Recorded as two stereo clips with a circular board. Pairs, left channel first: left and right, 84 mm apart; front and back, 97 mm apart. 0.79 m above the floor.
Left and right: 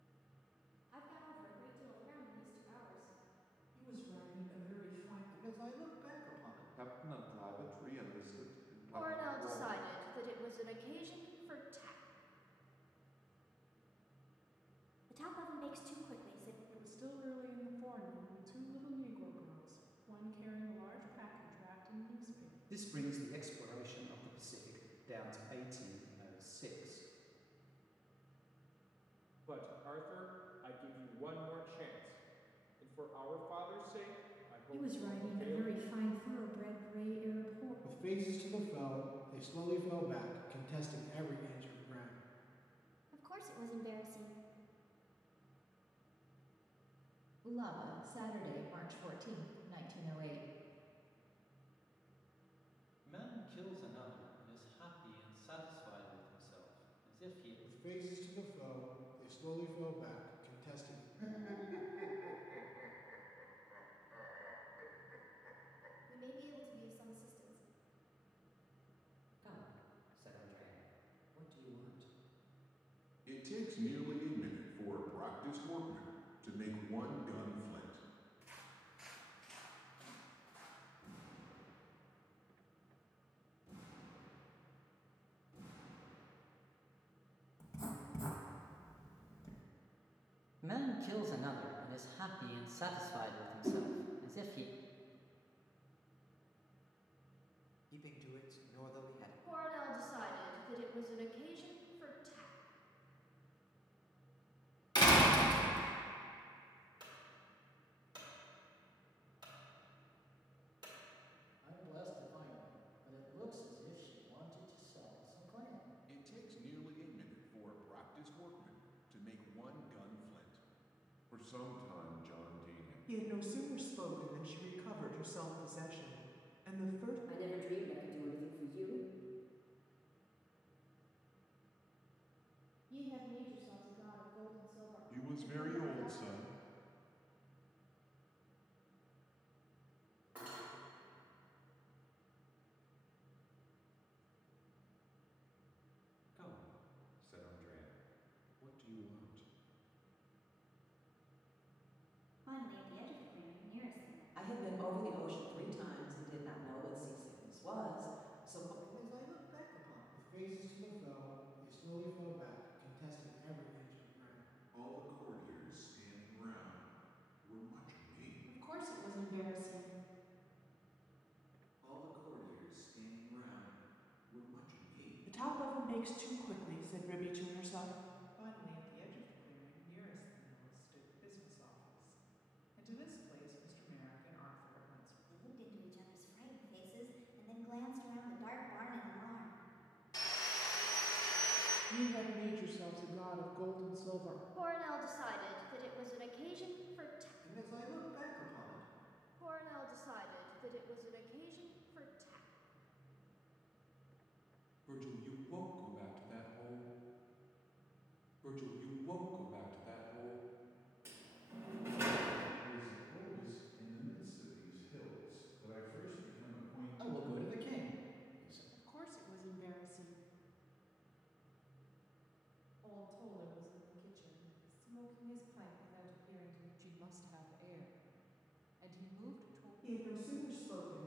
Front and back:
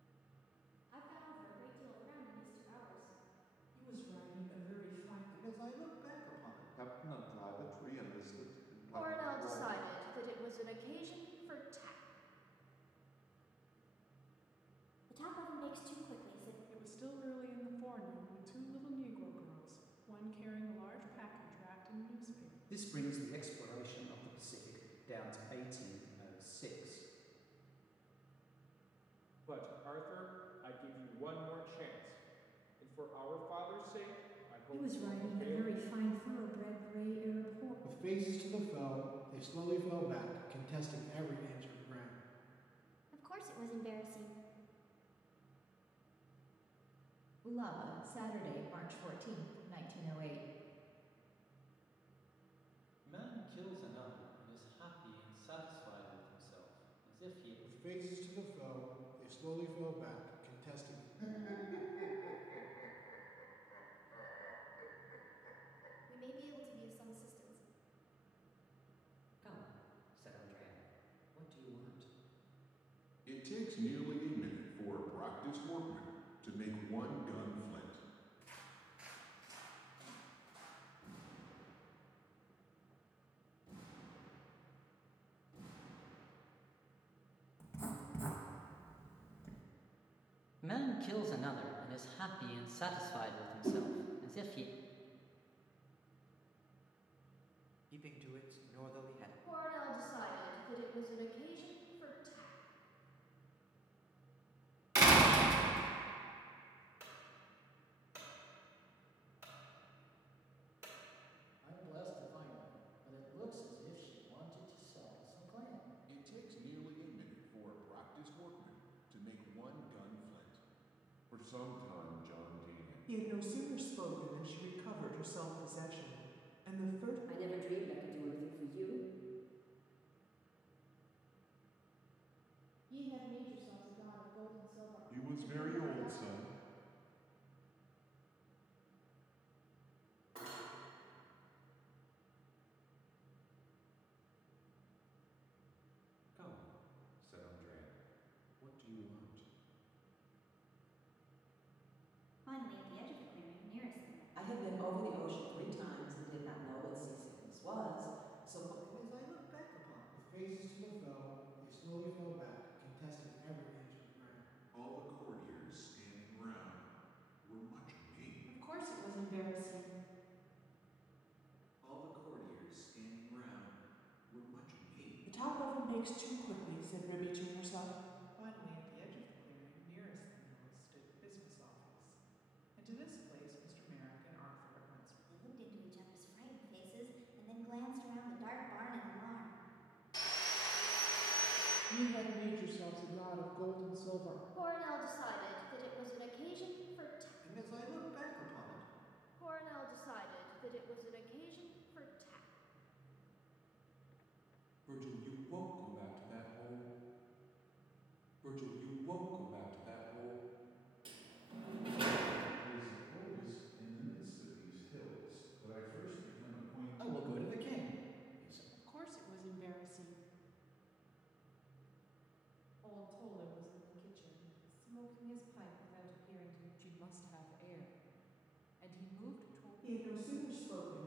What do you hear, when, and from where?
0.9 s a woman speaking: 170° right, 1.3 m
3.8 s a woman speaking: 150° right, 2 m
5.3 s a man speaking: 35° right, 0.9 m
6.8 s a man speaking: 40° right, 0.7 m
8.9 s a woman speaking: 135° right, 0.6 m
15.1 s a woman speaking: 5° left, 0.6 m
16.7 s a woman speaking: 85° right, 0.8 m
22.7 s a man speaking: 60° right, 0.7 m
29.5 s a woman speaking: 135° right, 0.8 m
34.7 s a woman speaking: 150° right, 0.7 m
37.8 s a man speaking: 130° left, 0.7 m
43.1 s a woman speaking: 100° right, 0.6 m
47.4 s a woman speaking: 115° right, 0.9 m
53.0 s a man speaking: 165° left, 1.1 m
57.6 s a man speaking: 120° left, 0.8 m
61.2 s laughter: 30° right, 1.1 m
66.1 s a woman speaking: 90° right, 1.0 m
69.4 s a man speaking: 100° right, 1.4 m
73.3 s a man speaking: 55° right, 0.9 m
78.4 s footsteps: 45° right, 0.8 m; by 80.9 s 160° left, 1.9 m
81.0 s an explosion: 145° right, 2 m
87.6 s writing: 60° left, 0.7 m
90.6 s a man speaking: 80° right, 0.6 m
93.6 s a whoosh: 130° right, 1.0 m
97.9 s a man speaking: 110° left, 0.6 m
99.5 s a woman speaking: straight ahead, 1.2 m
105.0 s a door slam: 125° left, 1.2 m
107.0 s a clunk: 120° right, 1.7 m
111.6 s a man speaking: 135° right, 1.4 m
116.1 s a man speaking: 175° left, 0.7 m
121.3 s a man speaking: 175° left, 0.6 m
123.1 s a woman speaking: 160° right, 0.9 m
127.3 s a woman speaking: 125° left, 1.5 m
132.9 s a woman speaking: 160° right, 0.6 m
135.1 s a man speaking: 165° left, 0.7 m
140.3 s cutlery clinking: 160° right, 2.5 m
146.3 s a man speaking: 150° left, 1.0 m
152.5 s a woman speaking: 90° right, 1.6 m
154.3 s a woman speaking: 165° right, 1.7 m
158.8 s a man speaking: 115° right, 1.2 m
160.1 s a man speaking: 130° right, 1.3 m
164.7 s a man speaking: 95° right, 1.7 m
168.5 s a woman speaking: 115° right, 1.7 m
171.8 s a man speaking: 95° right, 1.9 m
175.3 s a woman speaking: 15° left, 0.9 m
178.4 s a woman speaking: 135° left, 1.4 m
185.3 s a woman speaking: 140° left, 1.3 m
190.1 s sawing: 45° left, 0.6 m
191.9 s a woman speaking: 10° right, 0.5 m
194.6 s a woman speaking: 15° right, 0.7 m
197.4 s a man speaking: 90° left, 1.2 m
199.4 s a woman speaking: 65° right, 0.5 m
204.9 s a woman speaking: 165° left, 1.0 m
208.4 s a woman speaking: 165° left, 1.2 m
211.1 s a sliding door: 150° right, 0.5 m
212.6 s a man speaking: 155° left, 2 m
217.0 s a man speaking: 110° right, 1.1 m
218.7 s a woman speaking: 100° left, 0.5 m
222.8 s a woman speaking: 110° right, 1.5 m
226.8 s a woman speaking: 60° right, 0.6 m
229.8 s a woman speaking: 175° right, 1.9 m